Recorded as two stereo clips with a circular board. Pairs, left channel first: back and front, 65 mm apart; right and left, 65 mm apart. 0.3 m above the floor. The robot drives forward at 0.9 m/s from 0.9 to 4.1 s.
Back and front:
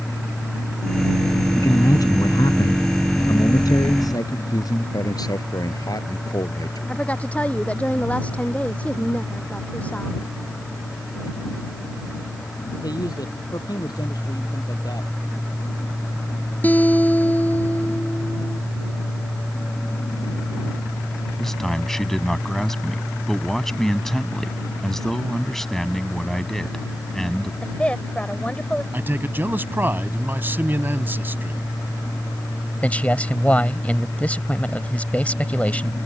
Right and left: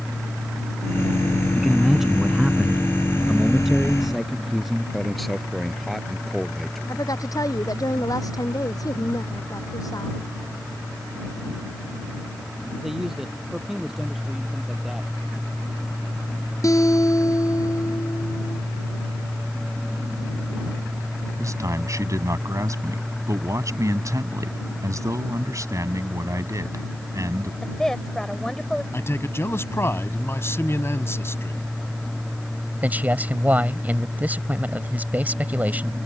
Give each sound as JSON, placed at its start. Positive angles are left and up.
{"t": 1.5, "sound": "a man speaking", "azimuth_deg": 175}
{"t": 4.9, "sound": "a man speaking", "azimuth_deg": 180}
{"t": 6.9, "sound": "a woman speaking", "azimuth_deg": -110}
{"t": 12.8, "sound": "a man speaking", "azimuth_deg": 175}
{"t": 16.6, "sound": "a guitar", "azimuth_deg": -115}
{"t": 21.4, "sound": "a man speaking", "azimuth_deg": 95}
{"t": 27.6, "sound": "a woman speaking", "azimuth_deg": -155}
{"t": 28.9, "sound": "a man speaking", "azimuth_deg": -50}
{"t": 32.8, "sound": "a man speaking", "azimuth_deg": 130}